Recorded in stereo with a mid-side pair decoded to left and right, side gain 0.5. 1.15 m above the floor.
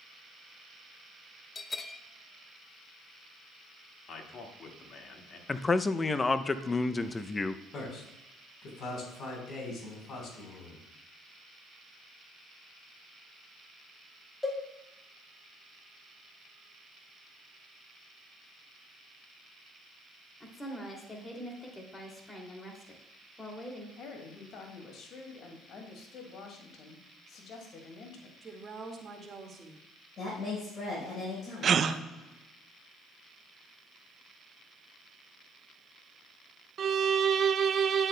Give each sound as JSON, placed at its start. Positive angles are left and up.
{"t": 1.6, "sound": "a bell", "azimuth_deg": 30, "distance_m": 0.7}
{"t": 4.1, "sound": "a man speaking", "azimuth_deg": 55, "distance_m": 1.9}
{"t": 5.5, "sound": "a man speaking", "azimuth_deg": 25, "distance_m": 0.6}
{"t": 7.7, "sound": "a man speaking", "azimuth_deg": 55, "distance_m": 4.0}
{"t": 14.4, "sound": "a cowbell", "azimuth_deg": 5, "distance_m": 1.7}
{"t": 20.4, "sound": "a woman speaking", "azimuth_deg": 20, "distance_m": 2.5}
{"t": 24.0, "sound": "a woman speaking", "azimuth_deg": 60, "distance_m": 2.0}
{"t": 28.4, "sound": "a woman speaking", "azimuth_deg": -40, "distance_m": 1.9}
{"t": 30.2, "sound": "a woman speaking", "azimuth_deg": 55, "distance_m": 4.0}
{"t": 31.6, "sound": "a gasp", "azimuth_deg": -50, "distance_m": 0.5}
{"t": 36.8, "sound": "a violin", "azimuth_deg": -50, "distance_m": 0.6}